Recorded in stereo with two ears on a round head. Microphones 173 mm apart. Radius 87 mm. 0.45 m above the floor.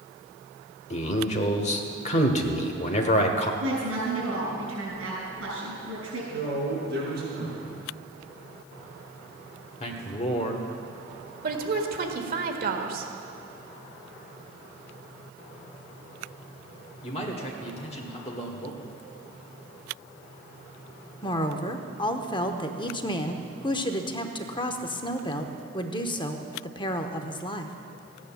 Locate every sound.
0.9 s a man speaking: 35° left (ahead or behind), 1.3 m
3.6 s a woman speaking: 80° right, 6.5 m
6.3 s a man speaking: 55° right (ahead or behind), 5.5 m
9.8 s a man speaking: 30° left (ahead or behind), 1.5 m
11.4 s a woman speaking: 50° right (ahead or behind), 1.5 m
17.0 s a man speaking: 30° left (ahead or behind), 1.5 m
21.2 s a woman speaking: 25° left (ahead or behind), 0.8 m